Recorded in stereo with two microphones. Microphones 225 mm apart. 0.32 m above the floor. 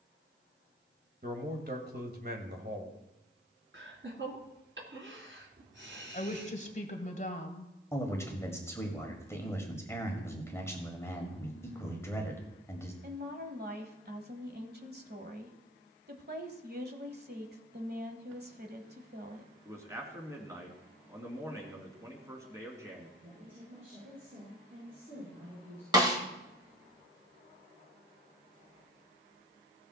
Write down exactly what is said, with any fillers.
There were more dark-clothed men in the hall. I wish to speak of Madame. All of which convinced Sweetwater that the Englishman's errand was in connection with a man whom he equally dreaded and dis- In modern life, as in the ancient story, the place usually seeks the man who is fitted to fill it. It was after midnight on the morning of the twenty-first day of January.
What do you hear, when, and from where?
1.2 s a man speaking: 45° right (ahead or behind), 1.7 m
3.7 s laughter: 60° right (ahead or behind), 3 m
6.1 s a woman speaking: 35° left (ahead or behind), 1.7 m
7.9 s a man speaking: 10° left (ahead or behind), 1.7 m
13.0 s a woman speaking: 45° right (ahead or behind), 1.5 m
19.6 s a man speaking: 15° right (ahead or behind), 3 m
23.2 s a woman speaking: 60° right (ahead or behind), 6.5 m
25.9 s a snare drum: 20° right (ahead or behind), 1.6 m